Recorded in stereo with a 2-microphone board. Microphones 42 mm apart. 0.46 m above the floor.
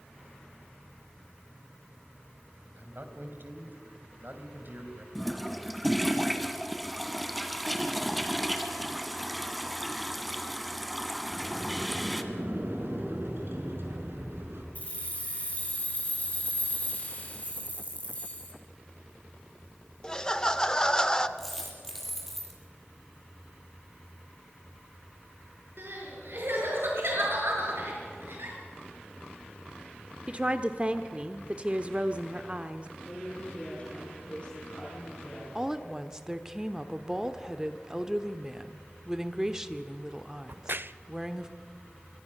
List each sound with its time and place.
2.8 s a man speaking: 55° right (ahead or behind), 3.5 m
5.2 s a toilet flushing: centre (ahead or behind), 1.8 m
11.2 s a sliding door: 65° right (ahead or behind), 4 m
14.8 s keys jangling: 30° left (ahead or behind), 4.5 m
20.0 s laughter: 15° left (ahead or behind), 1.3 m
21.4 s a dropped coin: 5° left (ahead or behind), 6 m
25.8 s crying: 70° right (ahead or behind), 7 m
30.3 s a woman speaking: 30° right (ahead or behind), 0.9 m
33.0 s a woman speaking: 30° left (ahead or behind), 9 m
35.5 s a woman speaking: 15° right (ahead or behind), 1.1 m
40.5 s a crack: 55° right (ahead or behind), 0.6 m